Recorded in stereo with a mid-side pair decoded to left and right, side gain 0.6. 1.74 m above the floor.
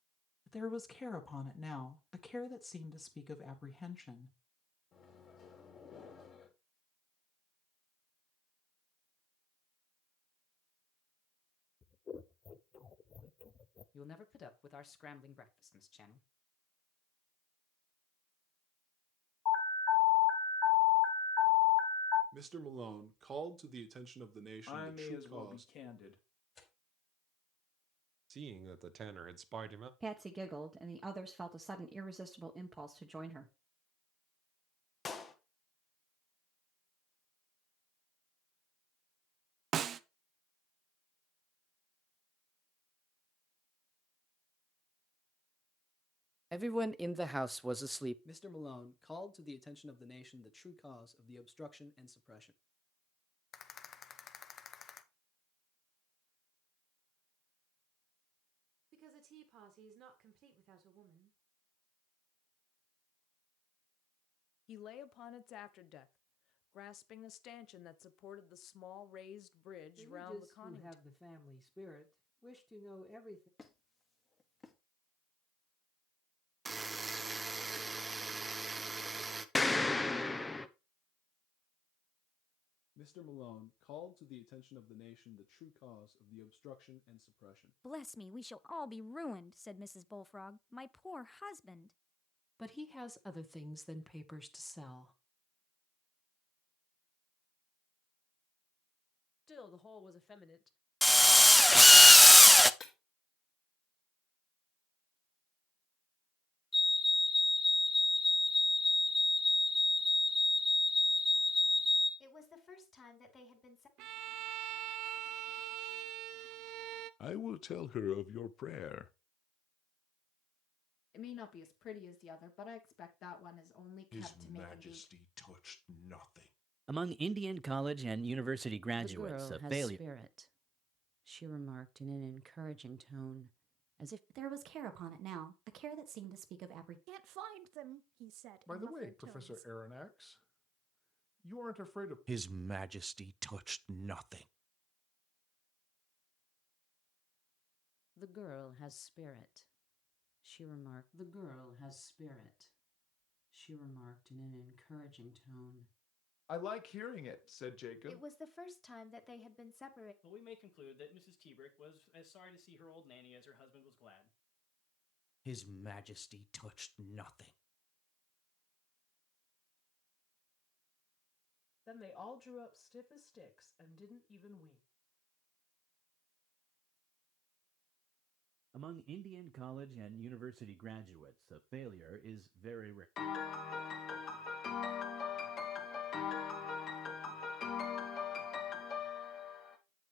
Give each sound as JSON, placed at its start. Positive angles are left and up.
{"t": 0.5, "sound": "a woman speaking", "azimuth_deg": 25, "distance_m": 1.9}
{"t": 4.9, "sound": "a microwave", "azimuth_deg": 45, "distance_m": 3.0}
{"t": 11.8, "sound": "scissors", "azimuth_deg": 35, "distance_m": 0.7}
{"t": 13.9, "sound": "a man speaking", "azimuth_deg": 45, "distance_m": 1.7}
{"t": 19.4, "sound": "an alarm", "azimuth_deg": 70, "distance_m": 3.0}
{"t": 22.3, "sound": "a man speaking", "azimuth_deg": -35, "distance_m": 1.7}
{"t": 24.7, "sound": "a woman speaking", "azimuth_deg": 55, "distance_m": 2.5}
{"t": 26.6, "sound": "tearing paper", "azimuth_deg": 35, "distance_m": 3.5}
{"t": 28.3, "sound": "a man speaking", "azimuth_deg": -45, "distance_m": 1.2}
{"t": 30.0, "sound": "a woman speaking", "azimuth_deg": -20, "distance_m": 1.3}
{"t": 35.0, "sound": "a clap", "azimuth_deg": 35, "distance_m": 1.7}
{"t": 39.7, "sound": "a snare drum", "azimuth_deg": -45, "distance_m": 0.6}
{"t": 46.5, "sound": "a man speaking", "azimuth_deg": -5, "distance_m": 0.8}
{"t": 48.2, "sound": "a man speaking", "azimuth_deg": 15, "distance_m": 1.1}
{"t": 53.5, "sound": "a rattle", "azimuth_deg": 45, "distance_m": 1.1}
{"t": 58.9, "sound": "a woman speaking", "azimuth_deg": -55, "distance_m": 1.9}
{"t": 64.7, "sound": "a woman speaking", "azimuth_deg": 60, "distance_m": 1.0}
{"t": 70.0, "sound": "a man speaking", "azimuth_deg": 5, "distance_m": 1.9}
{"t": 73.6, "sound": "a squeak", "azimuth_deg": 25, "distance_m": 2.0}
{"t": 76.7, "sound": "a buzzer", "azimuth_deg": -20, "distance_m": 1.1}
{"t": 79.5, "sound": "an explosion", "azimuth_deg": 15, "distance_m": 1.0}
{"t": 83.0, "sound": "a man speaking", "azimuth_deg": 65, "distance_m": 0.9}
{"t": 87.8, "sound": "a woman speaking", "azimuth_deg": 15, "distance_m": 0.5}
{"t": 92.6, "sound": "a woman speaking", "azimuth_deg": 5, "distance_m": 1.3}
{"t": 99.5, "sound": "a woman speaking", "azimuth_deg": 30, "distance_m": 1.6}
{"t": 101.0, "sound": "a drill", "azimuth_deg": 5, "distance_m": 0.6}
{"t": 102.8, "sound": "breaking glass", "azimuth_deg": 45, "distance_m": 3.0}
{"t": 106.7, "sound": "a fire alarm", "azimuth_deg": 15, "distance_m": 2.5}
{"t": 112.2, "sound": "a woman speaking", "azimuth_deg": 35, "distance_m": 3.5}
{"t": 114.0, "sound": "a violin", "azimuth_deg": -70, "distance_m": 0.6}
{"t": 117.2, "sound": "a man speaking", "azimuth_deg": 50, "distance_m": 0.8}
{"t": 121.1, "sound": "a woman speaking", "azimuth_deg": 55, "distance_m": 2.5}
{"t": 124.1, "sound": "a man speaking", "azimuth_deg": 35, "distance_m": 1.7}
{"t": 126.9, "sound": "a man speaking", "azimuth_deg": -20, "distance_m": 0.5}
{"t": 129.0, "sound": "a woman speaking", "azimuth_deg": -30, "distance_m": 0.9}
{"t": 134.3, "sound": "a woman speaking", "azimuth_deg": -60, "distance_m": 1.5}
{"t": 137.1, "sound": "a woman speaking", "azimuth_deg": -65, "distance_m": 0.7}
{"t": 138.7, "sound": "a man speaking", "azimuth_deg": 5, "distance_m": 1.4}
{"t": 142.3, "sound": "a man speaking", "azimuth_deg": -25, "distance_m": 0.5}
{"t": 148.2, "sound": "a woman speaking", "azimuth_deg": 50, "distance_m": 0.9}
{"t": 151.1, "sound": "a woman speaking", "azimuth_deg": 20, "distance_m": 3.0}
{"t": 156.5, "sound": "a woman speaking", "azimuth_deg": 55, "distance_m": 1.7}
{"t": 158.1, "sound": "a woman speaking", "azimuth_deg": 20, "distance_m": 2.0}
{"t": 160.2, "sound": "a man speaking", "azimuth_deg": 60, "distance_m": 2.5}
{"t": 165.4, "sound": "a man speaking", "azimuth_deg": 30, "distance_m": 1.1}
{"t": 171.9, "sound": "a woman speaking", "azimuth_deg": 30, "distance_m": 3.0}
{"t": 178.7, "sound": "a man speaking", "azimuth_deg": -50, "distance_m": 0.6}
{"t": 183.2, "sound": "a piano", "azimuth_deg": 45, "distance_m": 2.5}